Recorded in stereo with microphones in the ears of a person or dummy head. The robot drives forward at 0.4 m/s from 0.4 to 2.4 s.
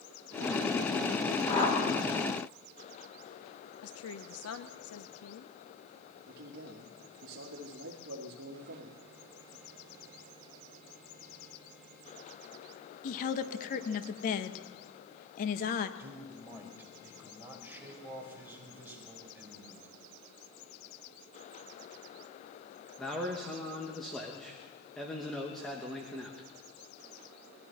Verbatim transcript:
As true as the sun, says the king. Looking down, he saw that his lifeblood was going from him. He held up the curtain of the bed, and his eye. Might, he could not shake off his invisible enemy. Bowers hung on to the sledge. Evans and Oates had to lengthen out.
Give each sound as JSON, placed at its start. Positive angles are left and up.
{"t": 1.5, "sound": "a whoosh", "side_deg": 25, "distance_m": 4.0}
{"t": 3.8, "sound": "a woman speaking", "side_deg": 75, "distance_m": 0.8}
{"t": 6.3, "sound": "a man speaking", "side_deg": -60, "distance_m": 2.5}
{"t": 13.0, "sound": "a woman speaking", "side_deg": 45, "distance_m": 1.1}
{"t": 16.0, "sound": "a man speaking", "side_deg": -10, "distance_m": 4.5}
{"t": 23.0, "sound": "a man speaking", "side_deg": 5, "distance_m": 1.6}